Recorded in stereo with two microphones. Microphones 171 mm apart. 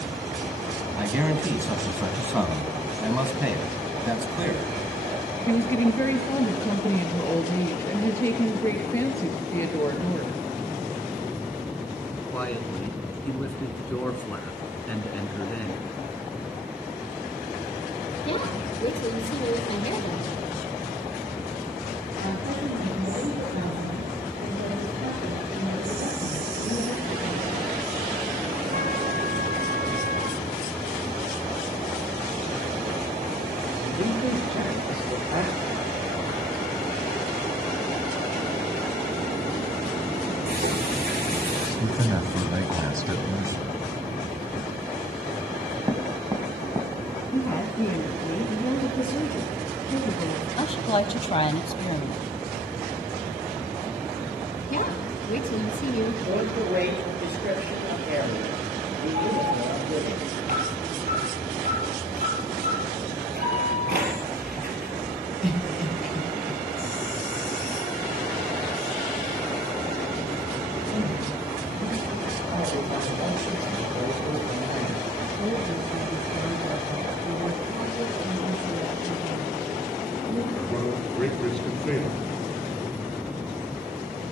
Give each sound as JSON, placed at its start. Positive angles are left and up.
{"t": 1.0, "sound": "a man speaking", "side_deg": -10, "distance_m": 2.0}
{"t": 5.5, "sound": "a woman speaking", "side_deg": 15, "distance_m": 3.5}
{"t": 12.3, "sound": "a man speaking", "side_deg": 10, "distance_m": 2.0}
{"t": 18.2, "sound": "a woman speaking", "side_deg": 35, "distance_m": 3.0}
{"t": 22.2, "sound": "a woman speaking", "side_deg": -80, "distance_m": 7.5}
{"t": 28.7, "sound": "a trumpet", "side_deg": -50, "distance_m": 2.5}
{"t": 33.8, "sound": "a man speaking", "side_deg": -35, "distance_m": 7.0}
{"t": 40.5, "sound": "frying", "side_deg": -60, "distance_m": 10.0}
{"t": 41.8, "sound": "a man speaking", "side_deg": -20, "distance_m": 1.2}
{"t": 45.5, "sound": "knocking", "side_deg": -20, "distance_m": 1.6}
{"t": 47.3, "sound": "a woman speaking", "side_deg": 15, "distance_m": 2.5}
{"t": 50.6, "sound": "a woman speaking", "side_deg": 35, "distance_m": 1.1}
{"t": 54.7, "sound": "a woman speaking", "side_deg": 55, "distance_m": 3.0}
{"t": 56.2, "sound": "a man speaking", "side_deg": -70, "distance_m": 4.5}
{"t": 59.1, "sound": "an alarm", "side_deg": -60, "distance_m": 5.0}
{"t": 65.4, "sound": "laughter", "side_deg": -5, "distance_m": 1.9}
{"t": 70.9, "sound": "a woman speaking", "side_deg": -50, "distance_m": 6.5}
{"t": 72.5, "sound": "a man speaking", "side_deg": -35, "distance_m": 10.0}
{"t": 75.4, "sound": "a woman speaking", "side_deg": -25, "distance_m": 2.5}
{"t": 80.5, "sound": "a man speaking", "side_deg": 5, "distance_m": 5.0}